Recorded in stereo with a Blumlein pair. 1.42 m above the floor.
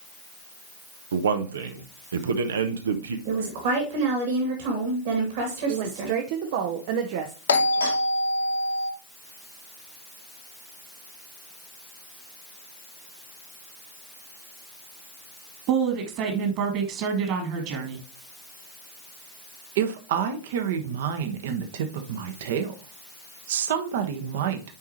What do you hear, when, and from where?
1.1 s a man speaking: 65° right, 0.9 m
3.3 s a woman speaking: 50° right, 2.5 m
5.7 s a woman speaking: 50° right, 0.8 m
7.5 s a doorbell: 70° left, 1.8 m
15.7 s a woman speaking: 45° right, 2.5 m
19.8 s a woman speaking: 55° right, 1.2 m